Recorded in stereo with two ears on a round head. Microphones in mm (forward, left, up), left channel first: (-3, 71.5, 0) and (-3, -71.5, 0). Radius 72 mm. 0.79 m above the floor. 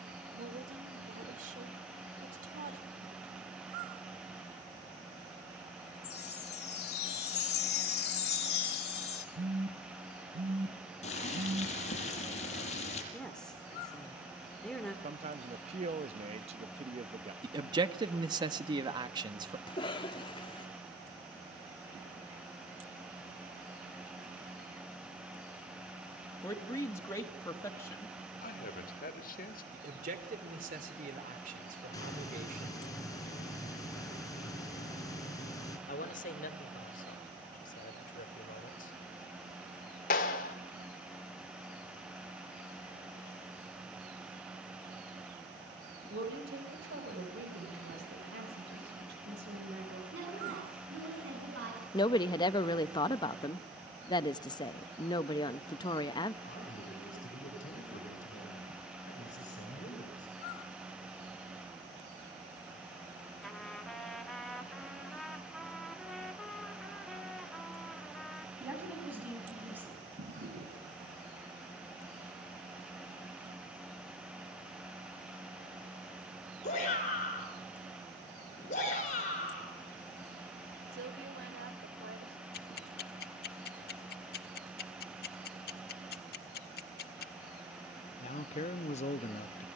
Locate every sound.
0.3 s a woman speaking: 50° right (ahead or behind), 2.5 m
6.0 s a chime: 65° left (ahead or behind), 2.5 m
9.3 s a phone buzzing: 75° right (ahead or behind), 4 m
11.0 s boiling: 40° left (ahead or behind), 6.5 m
13.1 s a woman speaking: 5° left (ahead or behind), 2 m
15.0 s a man speaking: 40° right (ahead or behind), 0.7 m
17.4 s a man speaking: 25° right (ahead or behind), 1.2 m
19.7 s a cough: 30° left (ahead or behind), 1.5 m
26.4 s a man speaking: 15° left (ahead or behind), 1.5 m
28.4 s a man speaking: 55° left (ahead or behind), 1.9 m
29.7 s a man speaking: 55° right (ahead or behind), 3 m
31.9 s a hiss: 20° left (ahead or behind), 4 m
35.9 s a man speaking: 50° left (ahead or behind), 1.7 m
40.1 s a clap: 55° left (ahead or behind), 2 m
46.1 s a woman speaking: 70° right (ahead or behind), 4.5 m
50.1 s a woman speaking: 85° right, 7.5 m
51.9 s a woman speaking: 25° left (ahead or behind), 0.7 m
56.4 s a man speaking: 50° left (ahead or behind), 8.5 m
63.4 s a trumpet: centre (ahead or behind), 2 m
68.6 s a woman speaking: 10° right (ahead or behind), 5.5 m
70.2 s a drawer: 55° right (ahead or behind), 4.5 m
76.6 s a shout: 45° left (ahead or behind), 9.5 m
80.9 s a woman speaking: 70° right (ahead or behind), 3 m
82.5 s ticking: 65° left (ahead or behind), 1.5 m
88.2 s a man speaking: 40° left (ahead or behind), 0.7 m